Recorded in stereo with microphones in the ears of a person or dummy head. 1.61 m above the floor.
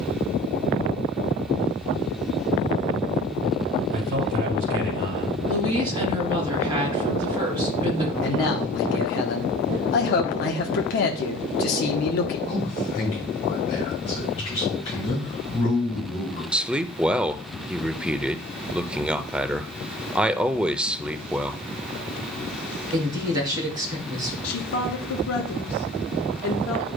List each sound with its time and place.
3.9 s a man speaking: 80° right, 3 m
5.5 s a woman speaking: 30° right (ahead or behind), 3.5 m
8.2 s a man speaking: 45° left (ahead or behind), 1.0 m
12.5 s a man speaking: 30° left (ahead or behind), 3 m
16.5 s a man speaking: 10° right (ahead or behind), 0.6 m
22.9 s a man speaking: 25° right (ahead or behind), 3 m
24.4 s a woman speaking: 70° left (ahead or behind), 1.2 m